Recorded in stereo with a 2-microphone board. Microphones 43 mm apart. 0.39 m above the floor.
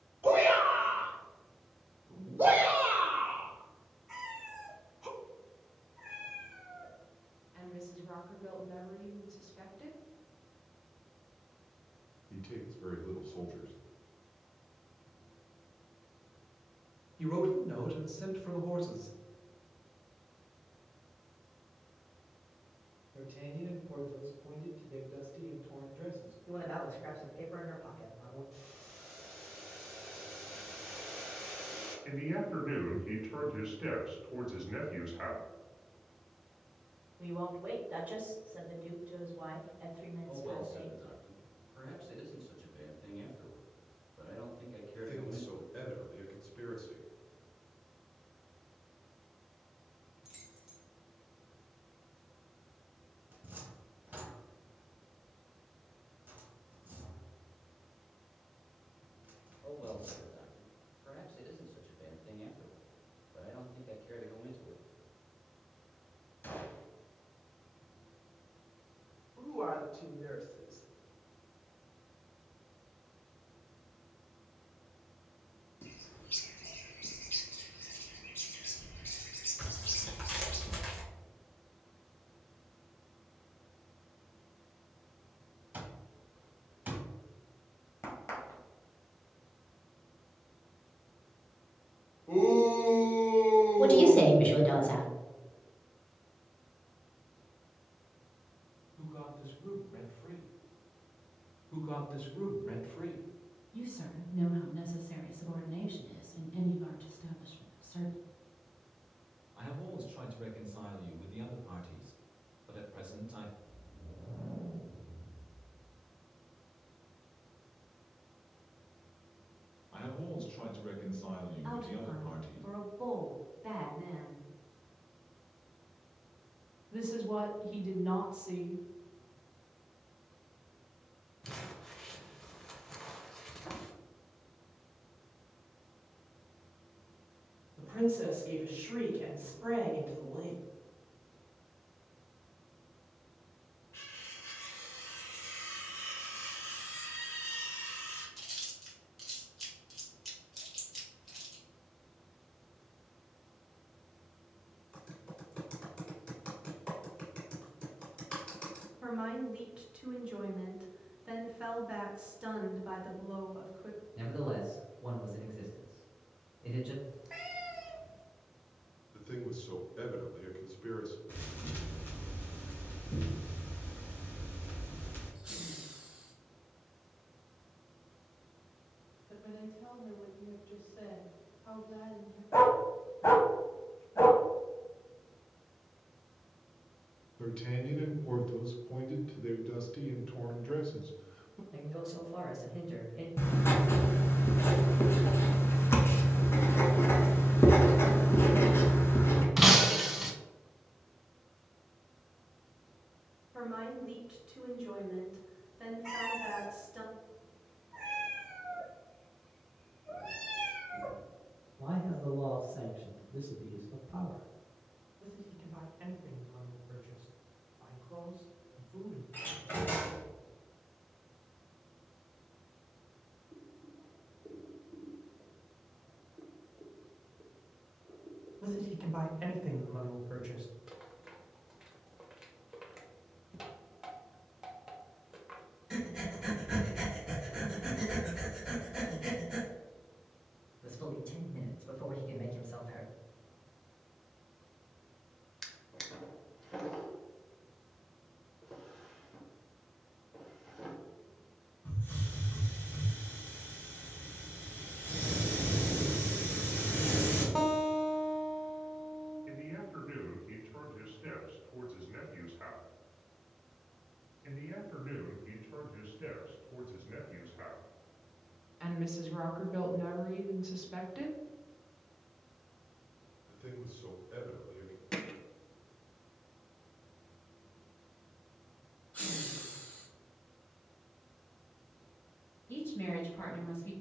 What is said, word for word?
And Missus Rockerbilt never even suspected? He takes very little soldiers. He wrote a note and sent for the horses. D'Artagnan and Porthos pointed to their dusty and torn dresses. He went about with scraps of paper in her pocket, probably. In the afternoon, he turned his steps towards his nephew's house. We won't wait, Duchess, said the Duke to his wife at three minutes oh, well, past eight. Doctor. Perhaps it isn't such a bad thing afterward, but I don't think I care to... Things so evidently a conspiracy. Oh, well, said the Doctor. Perhaps it isn't such a bad thing afterward, but I don't think I care to go into it. Who are the two nurses? What do you say, Monsieur Darzac? Who got this room rent-free? Who got this room rent-free? You, sir, know how necessary subordination is in any large establishment of service. I have always tried to reconcile you with the other parties, but at present I... I have always tried to reconcile you Out with the other party for a bold, bad man. This is what he did not see. The princess gave a shriek and sprang into the lake. Her mind leaped to enjoyment, then fell back stunned by the blow of quick... Nevertheless, one was in existence. It had just... The thing was so evidently a conspiracy. But when I tell her what you have just said, how glad and happy... D'Artagnan and Porthos pointed to their dusty and torn dresses. I can go so far as to hinder... Hin Her mind leaped to enjoyment, then fell back stunned. Why has the law sanctioned this abuse of power? With it he can buy anything the money will purchase. Fine clothes and food and... With it he can buy anything the money will purchase. It was fully ten minutes before he could make himself heard. In the afternoon, he turned his steps towards his nephew's house. In the afternoon, he turned his steps towards his nephew's house. And Missus Rockerbilt never even suspected? The thing was so evidently a... Each marriage partner must be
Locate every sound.
0.2 s a shout: 50° right (ahead or behind), 1.9 m; by 5.1 s centre (ahead or behind), 1.5 m
4.1 s a cat meowing: centre (ahead or behind), 2.0 m
7.5 s a woman speaking: centre (ahead or behind), 1.1 m
12.3 s a man speaking: 20° left (ahead or behind), 0.9 m
17.2 s a man speaking: centre (ahead or behind), 0.8 m
23.1 s a man speaking: 40° right (ahead or behind), 1.5 m
26.5 s a man speaking: 35° left (ahead or behind), 1.2 m
28.5 s boiling: 5° left (ahead or behind), 1.6 m
32.0 s a man speaking: 10° right (ahead or behind), 1.0 m
37.2 s a woman speaking: 40° right (ahead or behind), 1.4 m
40.3 s a man speaking: 5° right (ahead or behind), 1.4 m
45.0 s a man speaking: 5° left (ahead or behind), 1.1 m
50.2 s keys jangling: 10° right (ahead or behind), 1.3 m
53.3 s a cupboard door: 45° right (ahead or behind), 0.9 m
59.6 s a man speaking: 30° left (ahead or behind), 1.1 m
66.4 s a gunshot: 45° left (ahead or behind), 0.5 m
69.4 s a woman speaking: 10° left (ahead or behind), 1.7 m
75.8 s a bird: 55° left (ahead or behind), 0.7 m
79.6 s tearing paper: centre (ahead or behind), 1.3 m
85.7 s an alarm clock: 40° right (ahead or behind), 0.9 m
88.0 s a crack: 85° left, 1.5 m
92.3 s a shout: 50° left (ahead or behind), 1.6 m
93.8 s a woman speaking: 30° left (ahead or behind), 0.8 m
99.0 s a woman speaking: 55° left (ahead or behind), 1.8 m
101.7 s a woman speaking: 25° left (ahead or behind), 1.1 m
103.7 s a woman speaking: 35° left (ahead or behind), 1.6 m
109.6 s a man speaking: 30° right (ahead or behind), 1.0 m
113.6 s a whoosh: centre (ahead or behind), 1.1 m
119.9 s a man speaking: 20° left (ahead or behind), 0.8 m
121.6 s a woman speaking: 20° right (ahead or behind), 1.3 m
126.9 s a woman speaking: 20° right (ahead or behind), 1.1 m
131.4 s crumpling: 5° left (ahead or behind), 0.6 m
137.8 s a woman speaking: 40° right (ahead or behind), 1.3 m
143.9 s cutlery clinking: 75° left (ahead or behind), 1.6 m
148.4 s chewing: centre (ahead or behind), 1.5 m
154.9 s typing on a keyboard: 20° left (ahead or behind), 1.7 m
159.0 s a woman speaking: 25° right (ahead or behind), 0.9 m
164.2 s a man speaking: 20° right (ahead or behind), 1.3 m
167.0 s a cat meowing: 10° right (ahead or behind), 1.0 m
169.1 s a man speaking: 15° left (ahead or behind), 0.8 m
171.3 s a thud: 45° left (ahead or behind), 1.5 m
175.3 s laughter: 20° right (ahead or behind), 1.1 m
179.3 s a woman speaking: 50° left (ahead or behind), 1.5 m
182.5 s a dog barking: 80° left, 0.5 m
187.4 s a man speaking: 15° left (ahead or behind), 0.8 m
191.7 s a man speaking: 5° right (ahead or behind), 1.5 m
193.4 s writing: 65° left (ahead or behind), 0.6 m
199.6 s breaking glass: 5° right (ahead or behind), 0.5 m
203.5 s a woman speaking: 15° right (ahead or behind), 1.9 m
206.0 s a cat meowing: centre (ahead or behind), 1.8 m
211.8 s a man speaking: 40° right (ahead or behind), 1.9 m
215.2 s a man speaking: 30° right (ahead or behind), 1.1 m
219.3 s a door slam: 45° left (ahead or behind), 1.1 m
223.5 s boiling: 15° right (ahead or behind), 0.5 m
228.6 s a man speaking: 20° right (ahead or behind), 1.1 m
230.9 s a rattle: 10° right (ahead or behind), 0.6 m
235.9 s breathing: 10° right (ahead or behind), 1.0 m
240.8 s a man speaking: 25° left (ahead or behind), 1.3 m
245.6 s a drawer: 5° left (ahead or behind), 0.6 m
251.8 s a hiss: 45° left (ahead or behind), 1.2 m
257.6 s a guitar: centre (ahead or behind), 0.6 m
259.5 s a man speaking: 30° right (ahead or behind), 0.9 m
264.4 s a man speaking: 45° right (ahead or behind), 1.5 m
268.8 s a woman speaking: 10° right (ahead or behind), 0.8 m
273.5 s a man speaking: 40° right (ahead or behind), 1.5 m
275.1 s hammering: 15° left (ahead or behind), 0.5 m
279.1 s laughter: 35° left (ahead or behind), 1.5 m
282.7 s a woman speaking: 60° left (ahead or behind), 1.6 m